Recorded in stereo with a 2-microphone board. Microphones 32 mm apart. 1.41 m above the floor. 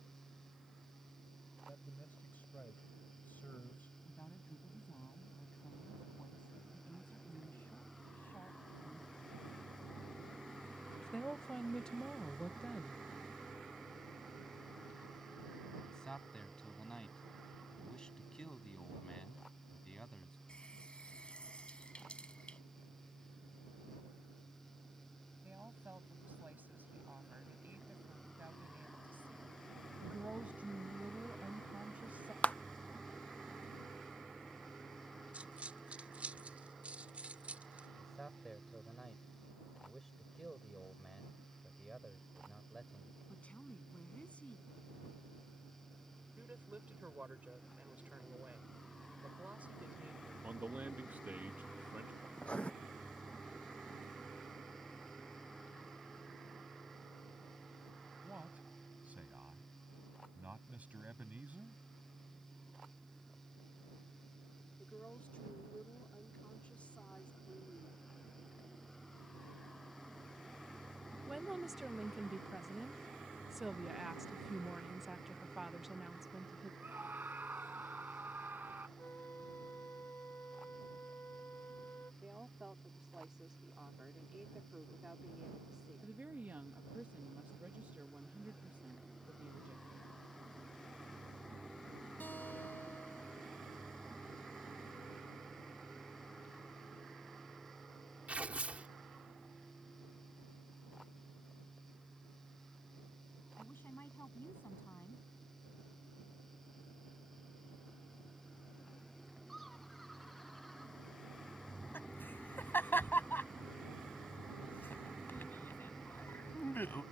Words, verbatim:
That domestic strife serves without a droop of his eye or a tremor of his voice, he answered in a short, sharp voice. If they all find me tomorrow, what then? He sat there till the night. He wished to kill the old man with the others. They all fell for the slices we offered and ate the fruit without being able to sleep. The girls drew little unconscious sighs. He sat there till the night. He wished to kill the old man, but the others would not let him. But tell me, where is he? Judith lifted her water jug and was turning away. But Flossie detained her. On the landing stage, French. What, say I, not Mister Ebenezer? The girls drew little unconscious sighs of relief. When will Mister Lincoln be president? Sylvia asked a few mornings after her father's announcement of his... They all fell for the slices we offered and ate the fruit without being able to see. For the very young, a person must register one hundred percent to be rejected. I wish I might help you sometime. No.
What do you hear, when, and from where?
1.7 s a man speaking: 60° left (ahead or behind)
4.0 s a woman speaking: 70° left (ahead or behind)
11.0 s a woman speaking: 20° left (ahead or behind)
15.8 s a man speaking: 20° left (ahead or behind)
20.5 s a running tap: 35° left (ahead or behind)
25.4 s a woman speaking: 65° right (ahead or behind)
30.0 s a woman speaking: 45° right (ahead or behind)
32.4 s a clap: 45° left (ahead or behind)
35.3 s a dropped coin: 40° right (ahead or behind)
38.0 s a man speaking: 10° left (ahead or behind)
43.3 s a woman speaking: 40° left (ahead or behind)
46.4 s a woman speaking: 50° right (ahead or behind)
50.4 s a man speaking: 60° right (ahead or behind)
52.4 s writing: 40° left (ahead or behind)
58.2 s a man speaking: 50° right (ahead or behind)
64.8 s a woman speaking: 40° left (ahead or behind)
71.3 s a woman speaking: 5° right (ahead or behind)
76.8 s a scream: 70° right (ahead or behind)
79.0 s a flute: 85° left
82.2 s a woman speaking: 20° right (ahead or behind)
86.0 s a woman speaking: 50° right (ahead or behind)
92.2 s a guitar: 60° left (ahead or behind)
98.3 s tearing paper: 45° right (ahead or behind)
103.6 s a woman speaking: 85° left
109.5 s laughter: 10° left (ahead or behind)
111.7 s laughter: 75° left (ahead or behind)